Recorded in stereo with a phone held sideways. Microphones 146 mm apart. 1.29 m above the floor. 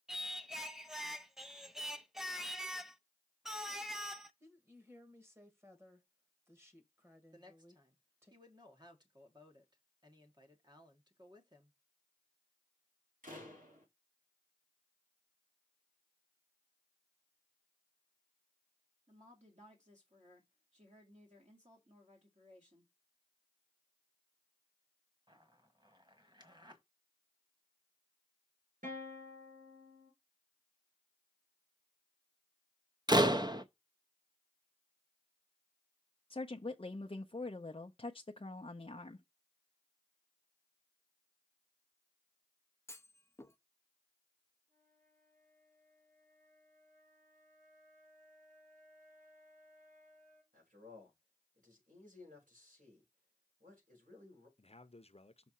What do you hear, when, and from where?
0.1 s singing: centre (ahead or behind), 0.7 m
4.4 s a woman speaking: 20° right (ahead or behind), 1.8 m
7.3 s a woman speaking: 30° right (ahead or behind), 1.5 m
13.2 s a door slam: 80° right, 2 m
19.1 s a woman speaking: 60° right (ahead or behind), 2 m
25.3 s a zipper: 35° right (ahead or behind), 1.3 m
28.8 s a guitar: 75° right (ahead or behind), 4.5 m
33.1 s a door slam: 30° right (ahead or behind), 0.6 m
36.3 s a woman speaking: 45° left (ahead or behind), 0.5 m
42.9 s a clunk: 20° left (ahead or behind), 0.6 m
44.7 s a flute: 80° right, 5 m
50.5 s a man speaking: 80° right, 4.5 m
54.6 s a man speaking: 45° left (ahead or behind), 0.7 m